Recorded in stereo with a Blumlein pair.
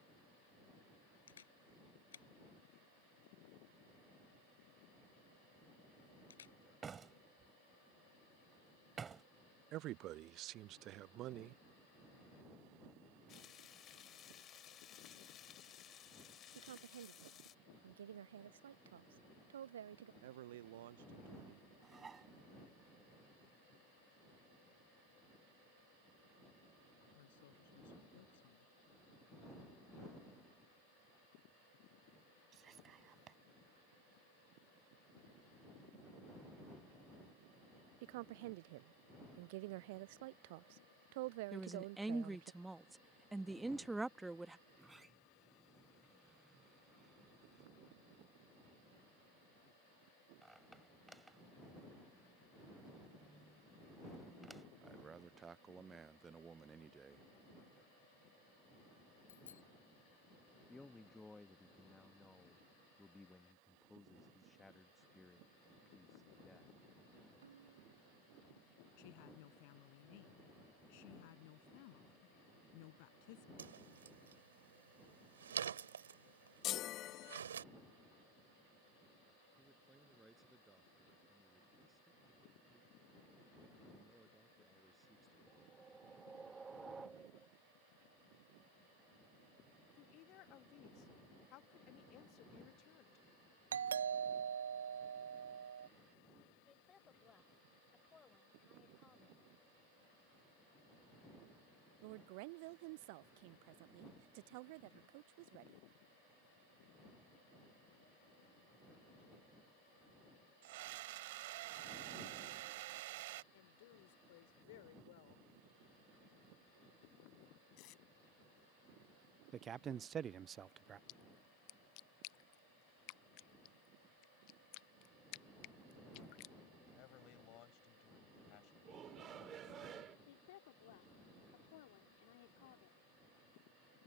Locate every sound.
1.3 s a camera shutter: 65° left
6.8 s a door slam: 20° right
9.7 s a man speaking: 35° right
13.3 s frying: 30° left
16.6 s a woman speaking: 65° right
20.2 s a man speaking: 55° right
21.8 s dishes clattering: 15° right
27.1 s a woman speaking: 55° left
32.5 s whispering: 30° right
38.0 s a woman speaking: 50° right
41.5 s a woman speaking: 5° right
44.7 s a sliding door: 5° right
50.4 s a squeak: 5° right
54.8 s a man speaking: 15° right
59.3 s a bicycle bell: 65° left
60.7 s a man speaking: 10° left
67.4 s a snare drum: 70° right
69.0 s a woman speaking: 50° left
73.6 s a whoosh: 65° right
76.6 s a chime: 35° left
79.6 s a man speaking: 5° right
85.5 s a whoosh: 15° right
90.0 s a woman speaking: 40° left
93.7 s a doorbell: 65° right
96.7 s a woman speaking: 20° left
102.0 s a woman speaking: 45° right
110.6 s a scream: 50° right
113.5 s a woman speaking: 55° left
117.8 s tape being pulled: 40° left
119.5 s a man speaking: 25° right
121.1 s a splash: 40° left
127.0 s a man speaking: 40° left
128.8 s a shout: 30° right
130.3 s a woman speaking: 55° left